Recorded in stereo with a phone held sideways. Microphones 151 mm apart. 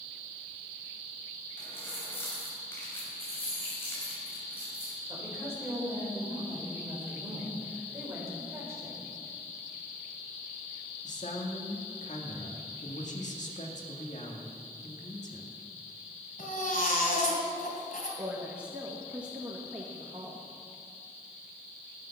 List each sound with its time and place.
1.6 s keys jangling: 15° left (ahead or behind), 5.5 m
5.1 s a woman speaking: 20° right (ahead or behind), 5 m
11.0 s a man speaking: 55° left (ahead or behind), 1.9 m
16.4 s a baby crying: 70° left (ahead or behind), 2.5 m
18.2 s a woman speaking: 30° right (ahead or behind), 1.8 m